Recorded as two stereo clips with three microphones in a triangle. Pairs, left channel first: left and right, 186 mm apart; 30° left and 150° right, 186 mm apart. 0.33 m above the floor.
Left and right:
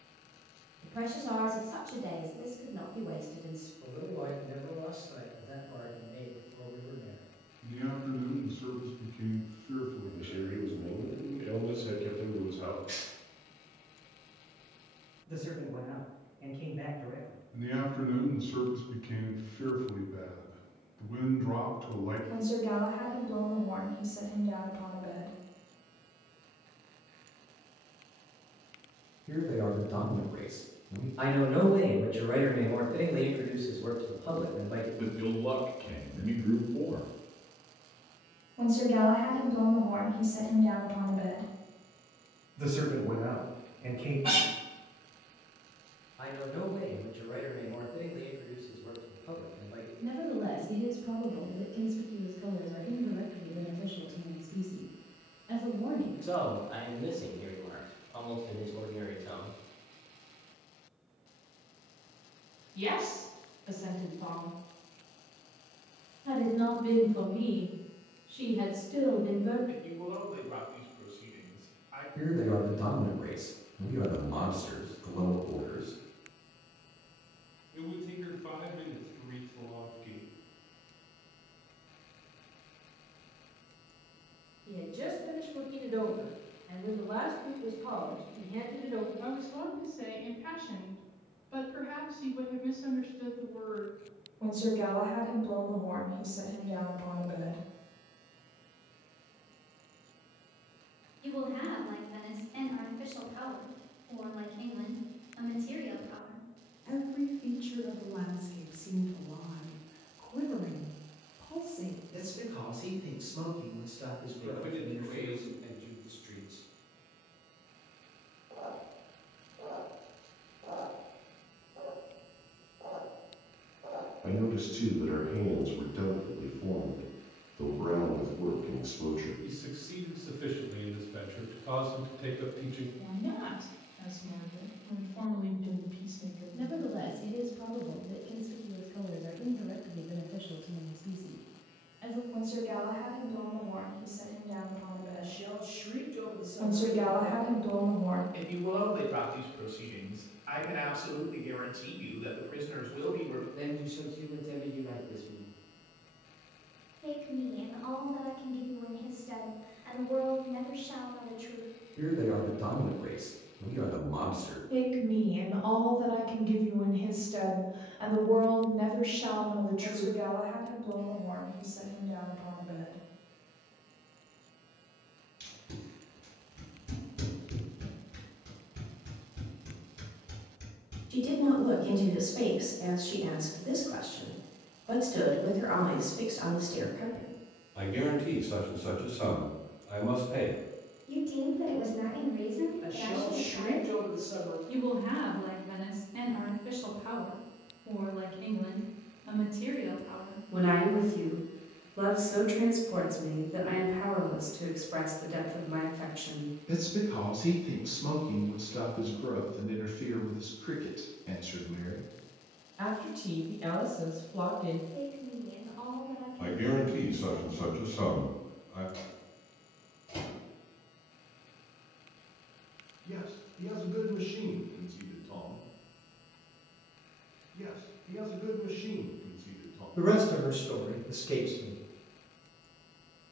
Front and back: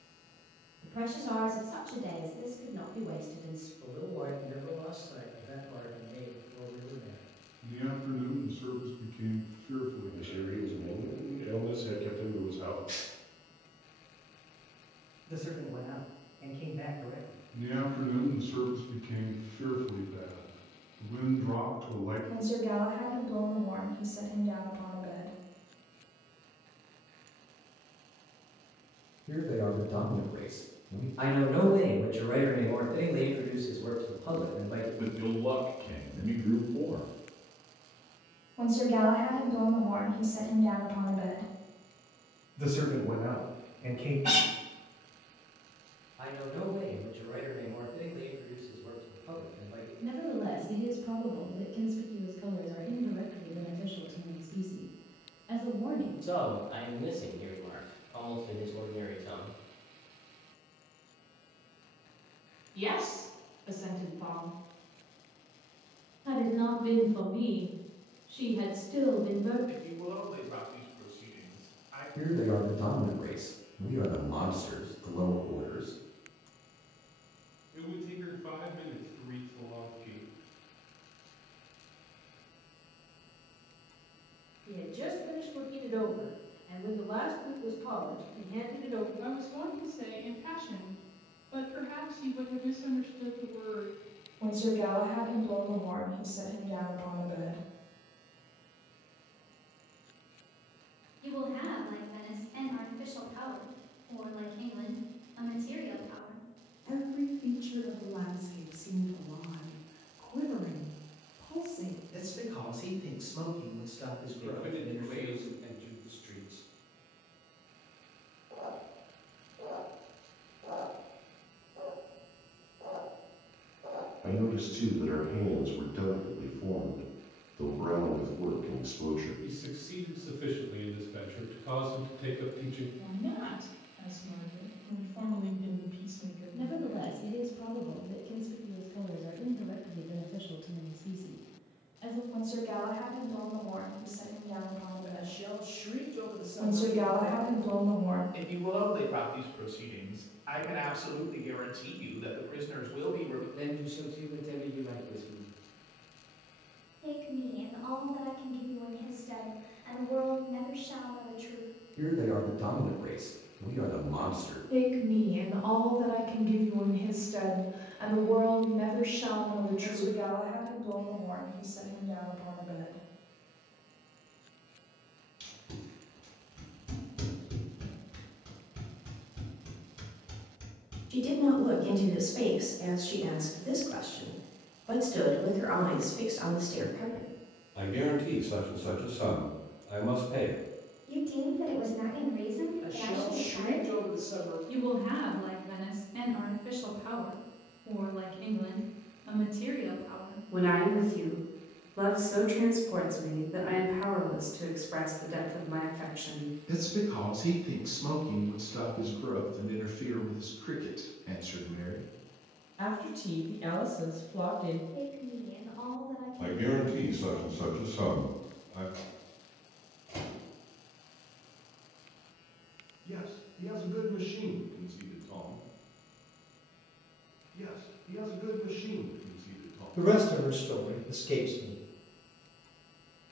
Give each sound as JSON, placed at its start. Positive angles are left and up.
{"t": 0.8, "sound": "a woman speaking", "azimuth_deg": -160, "distance_m": 1.4}
{"t": 3.8, "sound": "a man speaking", "azimuth_deg": -65, "distance_m": 1.0}
{"t": 7.6, "sound": "a man speaking", "azimuth_deg": -145, "distance_m": 1.7}
{"t": 10.0, "sound": "a man speaking", "azimuth_deg": -115, "distance_m": 1.3}
{"t": 12.9, "sound": "tearing paper", "azimuth_deg": -105, "distance_m": 1.3}
{"t": 15.3, "sound": "a man speaking", "azimuth_deg": -120, "distance_m": 1.6}
{"t": 17.5, "sound": "a man speaking", "azimuth_deg": -115, "distance_m": 1.4}
{"t": 22.3, "sound": "a woman speaking", "azimuth_deg": 150, "distance_m": 1.1}
{"t": 29.3, "sound": "a man speaking", "azimuth_deg": 10, "distance_m": 1.2}
{"t": 31.2, "sound": "a man speaking", "azimuth_deg": -20, "distance_m": 1.5}
{"t": 35.0, "sound": "a man speaking", "azimuth_deg": 170, "distance_m": 0.9}
{"t": 38.6, "sound": "a woman speaking", "azimuth_deg": -115, "distance_m": 1.7}
{"t": 42.6, "sound": "a man speaking", "azimuth_deg": -150, "distance_m": 1.5}
{"t": 44.2, "sound": "a guitar", "azimuth_deg": -135, "distance_m": 0.9}
{"t": 46.2, "sound": "a man speaking", "azimuth_deg": 140, "distance_m": 1.2}
{"t": 50.0, "sound": "a woman speaking", "azimuth_deg": -115, "distance_m": 0.9}
{"t": 56.2, "sound": "a man speaking", "azimuth_deg": 15, "distance_m": 1.2}
{"t": 62.7, "sound": "a woman speaking", "azimuth_deg": -100, "distance_m": 2.0}
{"t": 66.2, "sound": "a woman speaking", "azimuth_deg": -95, "distance_m": 1.4}
{"t": 69.7, "sound": "a woman speaking", "azimuth_deg": -130, "distance_m": 1.9}
{"t": 72.2, "sound": "a man speaking", "azimuth_deg": 55, "distance_m": 1.2}
{"t": 77.7, "sound": "a man speaking", "azimuth_deg": -95, "distance_m": 1.1}
{"t": 84.7, "sound": "a woman speaking", "azimuth_deg": -125, "distance_m": 1.0}
{"t": 89.2, "sound": "a woman speaking", "azimuth_deg": 165, "distance_m": 1.5}
{"t": 94.4, "sound": "a woman speaking", "azimuth_deg": -140, "distance_m": 1.6}
{"t": 101.2, "sound": "a woman speaking", "azimuth_deg": -130, "distance_m": 1.9}
{"t": 106.8, "sound": "a woman speaking", "azimuth_deg": 20, "distance_m": 0.8}
{"t": 112.1, "sound": "a man speaking", "azimuth_deg": -55, "distance_m": 1.0}
{"t": 114.4, "sound": "a man speaking", "azimuth_deg": -90, "distance_m": 1.0}
{"t": 118.5, "sound": "a squeak", "azimuth_deg": -135, "distance_m": 0.6}
{"t": 124.2, "sound": "a man speaking", "azimuth_deg": -90, "distance_m": 1.0}
{"t": 129.4, "sound": "a man speaking", "azimuth_deg": -145, "distance_m": 1.8}
{"t": 133.0, "sound": "a woman speaking", "azimuth_deg": 140, "distance_m": 1.2}
{"t": 136.5, "sound": "a woman speaking", "azimuth_deg": -15, "distance_m": 1.1}
{"t": 142.3, "sound": "a woman speaking", "azimuth_deg": -85, "distance_m": 1.8}
{"t": 145.1, "sound": "a woman speaking", "azimuth_deg": -95, "distance_m": 1.2}
{"t": 146.6, "sound": "a woman speaking", "azimuth_deg": -85, "distance_m": 0.9}
{"t": 148.3, "sound": "a woman speaking", "azimuth_deg": -85, "distance_m": 1.9}
{"t": 153.6, "sound": "a man speaking", "azimuth_deg": -140, "distance_m": 1.0}
{"t": 157.0, "sound": "a woman speaking", "azimuth_deg": -165, "distance_m": 1.1}
{"t": 162.0, "sound": "a man speaking", "azimuth_deg": -165, "distance_m": 1.4}
{"t": 164.7, "sound": "a woman speaking", "azimuth_deg": -90, "distance_m": 0.9}
{"t": 169.8, "sound": "a woman speaking", "azimuth_deg": -85, "distance_m": 1.8}
{"t": 175.4, "sound": "tape being pulled", "azimuth_deg": -85, "distance_m": 1.4}
{"t": 181.1, "sound": "a woman speaking", "azimuth_deg": -60, "distance_m": 1.5}
{"t": 187.8, "sound": "a man speaking", "azimuth_deg": 20, "distance_m": 1.1}
{"t": 191.1, "sound": "a woman speaking", "azimuth_deg": -105, "distance_m": 1.9}
{"t": 192.8, "sound": "a woman speaking", "azimuth_deg": -125, "distance_m": 1.8}
{"t": 194.7, "sound": "a woman speaking", "azimuth_deg": -120, "distance_m": 1.2}
{"t": 200.5, "sound": "a woman speaking", "azimuth_deg": -85, "distance_m": 1.0}
{"t": 206.7, "sound": "a man speaking", "azimuth_deg": 95, "distance_m": 1.0}
{"t": 212.8, "sound": "a woman speaking", "azimuth_deg": -10, "distance_m": 1.1}
{"t": 214.9, "sound": "a woman speaking", "azimuth_deg": -30, "distance_m": 1.0}
{"t": 216.4, "sound": "a man speaking", "azimuth_deg": 160, "distance_m": 1.4}
{"t": 218.9, "sound": "a microwave", "azimuth_deg": 140, "distance_m": 1.0}
{"t": 223.1, "sound": "a man speaking", "azimuth_deg": -115, "distance_m": 1.0}
{"t": 227.5, "sound": "a man speaking", "azimuth_deg": -35, "distance_m": 1.5}
{"t": 230.0, "sound": "a man speaking", "azimuth_deg": 25, "distance_m": 1.2}